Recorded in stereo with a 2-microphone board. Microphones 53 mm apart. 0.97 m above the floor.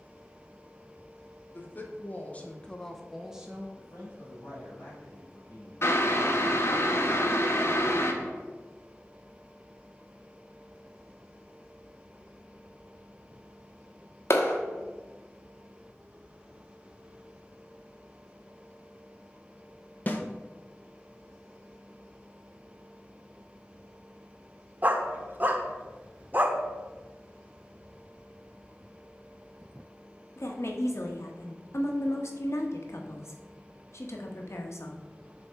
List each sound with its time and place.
1.5 s a woman speaking: 40° left (ahead or behind), 1.1 m; by 3.7 s 20° right (ahead or behind), 0.7 m
3.8 s a man speaking: 50° left (ahead or behind), 1.8 m
5.8 s boiling: 50° left (ahead or behind), 0.7 m
14.3 s a clap: 55° left (ahead or behind), 1.1 m
20.1 s a snare drum: 35° left (ahead or behind), 0.7 m
24.8 s a dog barking: 35° right (ahead or behind), 0.7 m
30.4 s a woman speaking: 60° left (ahead or behind), 1.0 m